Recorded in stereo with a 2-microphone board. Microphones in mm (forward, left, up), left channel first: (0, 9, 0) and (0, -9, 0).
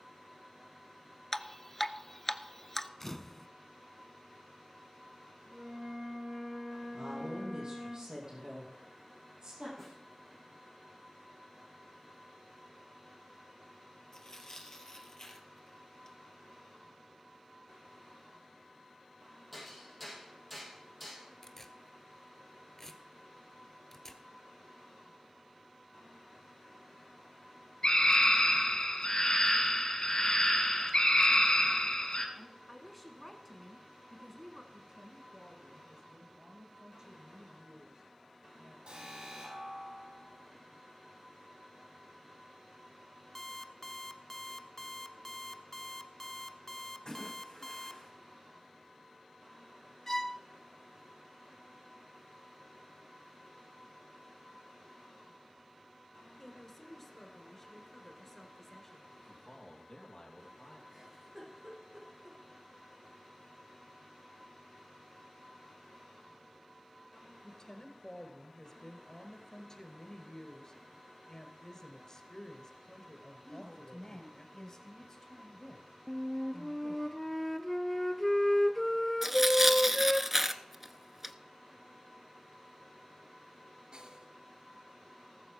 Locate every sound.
1.3 s dripping: 20° left (ahead or behind), 0.6 m
3.0 s a camera shutter: 20° left (ahead or behind), 0.5 m
5.5 s a flute: 35° right (ahead or behind), 7.5 m
6.9 s a woman speaking: 40° right (ahead or behind), 4 m
9.8 s a snare drum: 5° left (ahead or behind), 4.5 m
14.1 s tearing paper: 30° left (ahead or behind), 2.0 m
19.5 s hammering: 5° left (ahead or behind), 5 m
21.4 s tearing paper: 25° left (ahead or behind), 1.4 m
27.8 s a scream: 60° left (ahead or behind), 2.5 m
32.4 s a woman speaking: 5° left (ahead or behind), 1.1 m
34.7 s a woman speaking: 40° right (ahead or behind), 3.5 m
38.9 s an alarm: 65° right (ahead or behind), 7.5 m
43.4 s an alarm clock: 25° left (ahead or behind), 0.5 m
47.0 s a splash: 50° left (ahead or behind), 5 m
50.1 s a violin: 25° left (ahead or behind), 0.9 m
56.4 s a woman speaking: 25° left (ahead or behind), 2.0 m
59.2 s a man speaking: 70° left (ahead or behind), 4 m
60.9 s a giggle: 20° right (ahead or behind), 6.5 m
67.4 s a woman speaking: 40° left (ahead or behind), 2 m
73.4 s a woman speaking: 45° left (ahead or behind), 2.5 m
76.1 s a flute: 15° left (ahead or behind), 0.7 m
79.2 s tearing paper: 15° right (ahead or behind), 0.7 m
83.9 s a snare drum: 55° right (ahead or behind), 1.8 m